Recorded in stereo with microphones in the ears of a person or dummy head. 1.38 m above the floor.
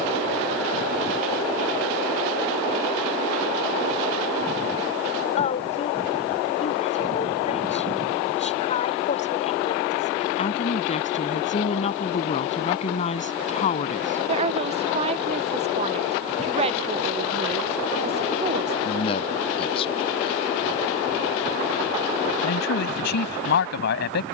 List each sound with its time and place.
5.4 s a woman speaking: 40° left (ahead or behind)
10.4 s a woman speaking: 40° left (ahead or behind)
14.3 s a woman speaking: 30° right (ahead or behind)
18.9 s a man speaking: 30° left (ahead or behind)
22.4 s a man speaking: 65° left (ahead or behind)